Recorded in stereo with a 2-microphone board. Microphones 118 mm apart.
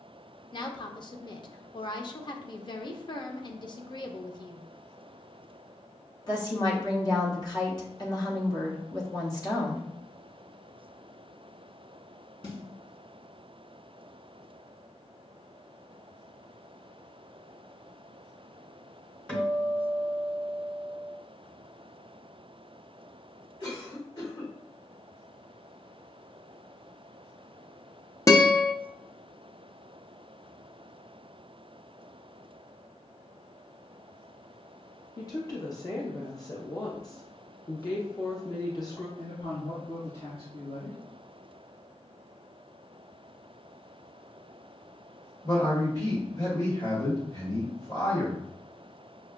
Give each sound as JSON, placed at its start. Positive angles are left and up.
{"t": 0.5, "sound": "a woman speaking", "side_deg": 45, "distance_m": 0.6}
{"t": 6.3, "sound": "a woman speaking", "side_deg": 35, "distance_m": 1.2}
{"t": 12.4, "sound": "a snare drum", "side_deg": 70, "distance_m": 2.0}
{"t": 19.3, "sound": "a guitar", "side_deg": 10, "distance_m": 1.3}
{"t": 23.6, "sound": "a cough", "side_deg": 65, "distance_m": 2.0}
{"t": 28.3, "sound": "a guitar", "side_deg": 30, "distance_m": 0.6}
{"t": 35.2, "sound": "a woman speaking", "side_deg": 35, "distance_m": 0.6}
{"t": 39.2, "sound": "a man speaking", "side_deg": 60, "distance_m": 1.7}
{"t": 45.4, "sound": "a man speaking", "side_deg": 80, "distance_m": 1.7}